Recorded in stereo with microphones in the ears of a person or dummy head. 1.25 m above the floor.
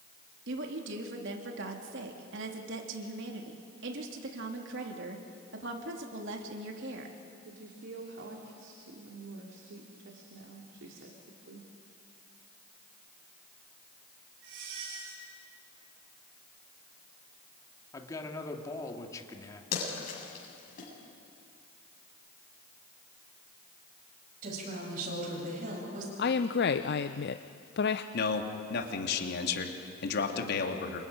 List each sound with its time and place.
0.5 s a woman speaking: 70° right (ahead or behind), 3 m
7.5 s a woman speaking: 75° right (ahead or behind), 2.5 m
14.4 s a squeak: 75° right (ahead or behind), 5 m
17.9 s a man speaking: 25° left (ahead or behind), 2 m
19.7 s a splash: 55° left (ahead or behind), 7.5 m
24.4 s a woman speaking: 50° right (ahead or behind), 8.5 m
26.2 s a woman speaking: 55° left (ahead or behind), 0.6 m
28.1 s a man speaking: 70° left (ahead or behind), 2.5 m